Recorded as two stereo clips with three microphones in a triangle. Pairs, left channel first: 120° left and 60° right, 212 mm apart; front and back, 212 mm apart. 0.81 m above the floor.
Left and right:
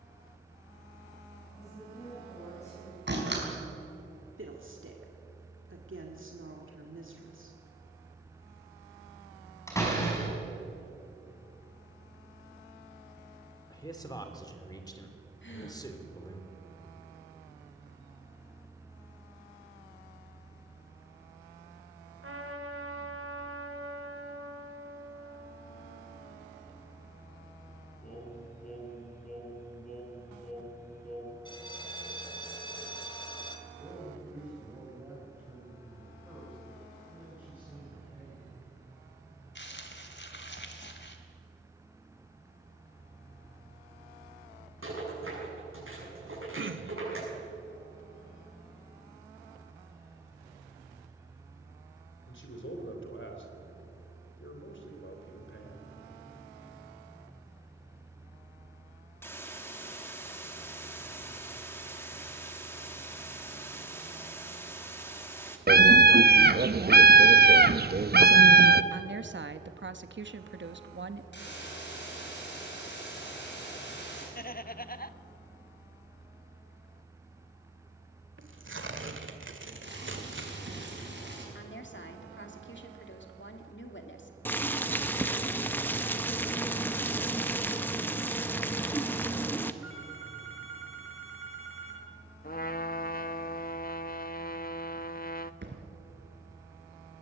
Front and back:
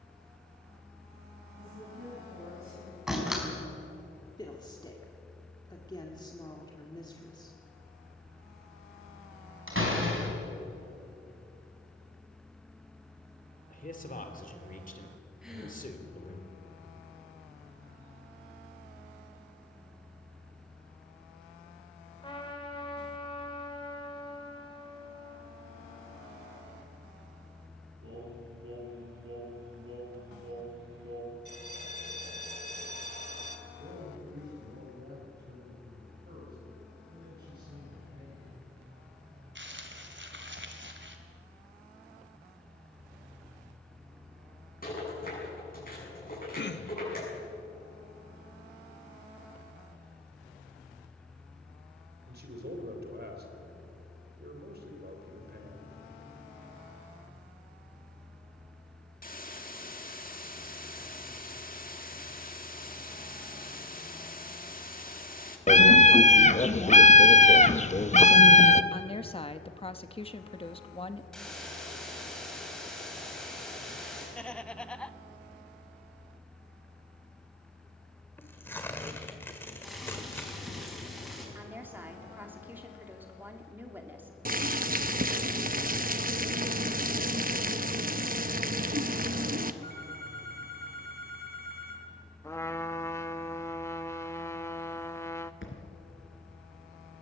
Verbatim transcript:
Fiddlestick! Again snarled her mistress. A hiss of oxygen reached him, and Sue ballooned. She was old enough to ask, "You're mostly welcome, Pam." On their side, the prosecution produced one On their side, the prosecution produced one new witness.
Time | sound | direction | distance
1.6 | a woman speaking | 175° left | 6.5 m
3.1 | a door slam | 95° right | 5 m
4.4 | a woman speaking | 70° right | 1.9 m
9.7 | a door slam | 165° right | 5 m
13.7 | a man speaking | 50° left | 2.5 m
15.4 | a gasp | 90° left | 4.5 m
22.2 | a trumpet | 65° right | 2.5 m
28.0 | singing | 170° left | 4.5 m
31.4 | a bell | 50° left | 1.6 m
33.7 | a man speaking | 140° right | 5 m
39.5 | crumpling | 150° left | 2 m
44.8 | a rattle | 45° right | 7 m
46.5 | throat clearing | 35° right | 0.9 m
52.3 | a man speaking | 140° left | 3.5 m
59.2 | a hiss | 40° left | 1.8 m
65.7 | a scream | 45° right | 0.9 m
68.9 | a woman speaking | 60° right | 0.9 m
71.3 | a hiss | 85° left | 6 m
74.3 | laughter | 85° left | 0.7 m
78.4 | tearing paper | 80° right | 1.8 m
79.8 | boiling | 90° right | 6.5 m
81.5 | a woman speaking | 100° left | 2 m
84.5 | boiling | 165° right | 0.9 m
89.8 | a phone ringing | 135° left | 4 m
92.4 | a trumpet | 75° left | 0.7 m
95.6 | a thud | 25° right | 3 m